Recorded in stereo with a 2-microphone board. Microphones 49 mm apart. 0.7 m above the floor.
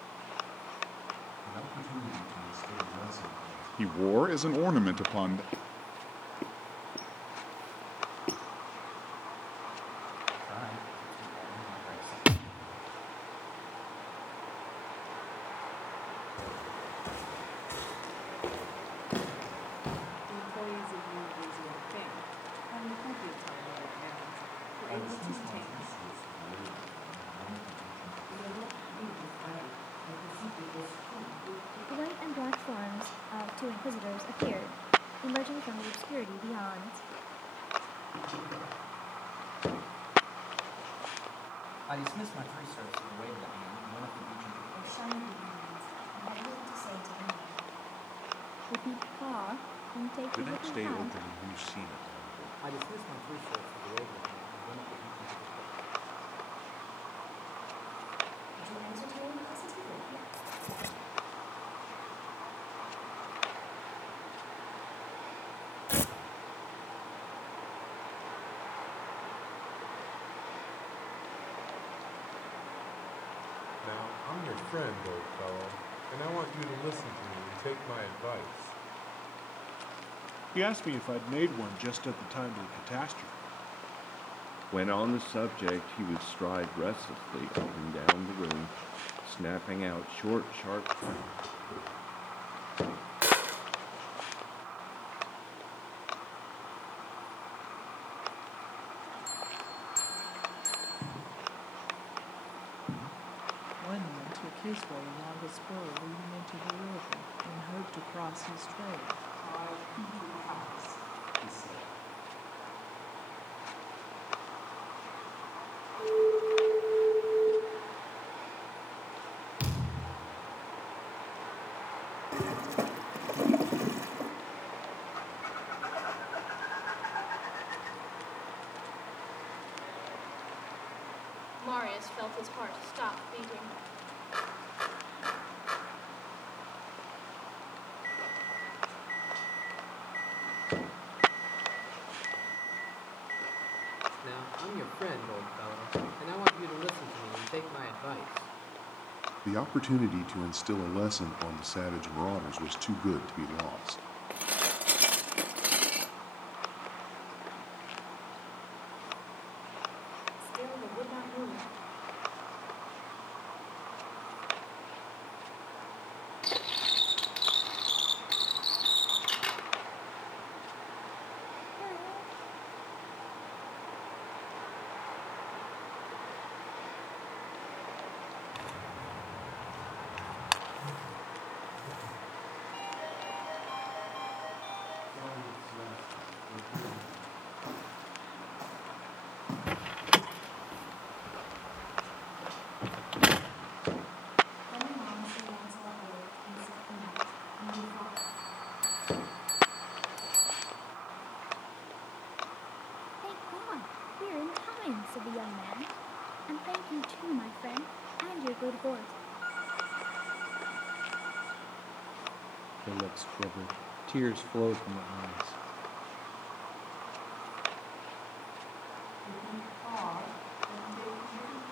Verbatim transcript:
He wore as an ornament upon two inquisitors appeared, emerging from the obscurity beyond. I dismissed my free service of the way to the hand and went up the beach and the shining beams. I had little to say to anyone. The beach paw and take the next day over the new scene. I dismissed my free service of the way to the hand and went up the beach and the Did you entertain positively? Yes. Now, I'm your friend, old fellow, and I want you to listen to me and take my advice. He asked me if I'd made one just at the time of the catastrophe. When on the subject, he would stride restlessly up and down the room, snapping out short, sharp sounds. His way along the spur leading into the river and hoped to cross his trail. I keep the house, he said. Marius felt his heart stop beating. I'm your friend, old fellow, and I want you to listen to me and take my advice. The opportunity to instill a lesson on the savage marauders was too good to be lost. Still, they would not move. Said the young man, and thank you too, my friend, and your good horse. Her lips quivered. Tears flowed from her eyes.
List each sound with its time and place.
1.4 s a man speaking: 70° right (ahead or behind), 3.5 m
3.8 s a man speaking: 10° right (ahead or behind), 0.5 m
5.5 s a squeak: 30° left (ahead or behind), 1.2 m
10.3 s a man speaking: 30° right (ahead or behind), 4.5 m
12.3 s a thud: 30° right (ahead or behind), 0.6 m
16.4 s footsteps: 60° left (ahead or behind), 6 m; by 20.0 s 20° left (ahead or behind), 5.5 m
20.3 s a woman speaking: 55° left (ahead or behind), 1.8 m
24.9 s a man speaking: 65° right (ahead or behind), 5 m
28.3 s a woman speaking: 35° right (ahead or behind), 9.5 m
31.9 s a woman speaking: 25° left (ahead or behind), 1.0 m
38.1 s knocking: 75° right (ahead or behind), 7.5 m
41.9 s a man speaking: 20° right (ahead or behind), 4.5 m
44.7 s a woman speaking: 75° right (ahead or behind), 5 m
48.7 s a woman speaking: 15° right (ahead or behind), 0.9 m
50.4 s a man speaking: 5° right (ahead or behind), 0.8 m
52.6 s a man speaking: 65° right (ahead or behind), 1.7 m
58.6 s a woman speaking: 75° right (ahead or behind), 4.5 m
60.3 s writing: 60° left (ahead or behind), 1.5 m
65.9 s tearing paper: 50° left (ahead or behind), 0.6 m
73.8 s a man speaking: 60° left (ahead or behind), 2 m
80.5 s a man speaking: 25° left (ahead or behind), 0.7 m
84.7 s a man speaking: 30° left (ahead or behind), 0.6 m
91.0 s breathing: 45° left (ahead or behind), 5.5 m
93.2 s a gunshot: 40° right (ahead or behind), 0.5 m
99.3 s a bell: 10° right (ahead or behind), 9 m
101.0 s footsteps: 35° right (ahead or behind), 5 m; by 103.1 s 25° right (ahead or behind), 4.5 m
103.8 s a woman speaking: 10° right (ahead or behind), 0.8 m
109.4 s a man speaking: 65° left (ahead or behind), 7 m
116.0 s an alarm: 85° right, 3 m
119.6 s a thud: 30° right (ahead or behind), 5 m
122.3 s a toilet flushing: 85° right, 1.1 m
125.1 s a squeak: 70° left (ahead or behind), 0.8 m
131.6 s a woman speaking: 5° left (ahead or behind), 2.5 m
134.3 s a clap: 10° left (ahead or behind), 2.5 m
138.0 s an alarm clock: 50° left (ahead or behind), 6 m
144.2 s a man speaking: 35° left (ahead or behind), 2.5 m
149.4 s a man speaking: 5° right (ahead or behind), 0.8 m
154.3 s dishes clattering: 35° right (ahead or behind), 0.5 m
160.4 s a woman speaking: 45° left (ahead or behind), 3 m
166.4 s cutlery clinking: 20° left (ahead or behind), 0.7 m
171.8 s a child speaking: 40° left (ahead or behind), 0.7 m
178.6 s tearing paper: 10° right (ahead or behind), 1.2 m
180.7 s a whoosh: 75° right (ahead or behind), 2 m
182.7 s a ringtone: 25° left (ahead or behind), 10 m
185.1 s a man speaking: 35° right (ahead or behind), 9 m
186.7 s footsteps: 85° right, 7.5 m; by 189.6 s 70° right (ahead or behind), 8 m
189.7 s a door slam: 25° right (ahead or behind), 0.7 m
194.7 s a woman speaking: 50° right (ahead or behind), 5.5 m
198.2 s a bell: 5° right (ahead or behind), 1.9 m
203.2 s a woman speaking: 5° left (ahead or behind), 0.6 m
209.4 s a phone ringing: 25° left (ahead or behind), 5 m
212.9 s a man speaking: 25° right (ahead or behind), 0.5 m
219.2 s a woman speaking: 50° left (ahead or behind), 7 m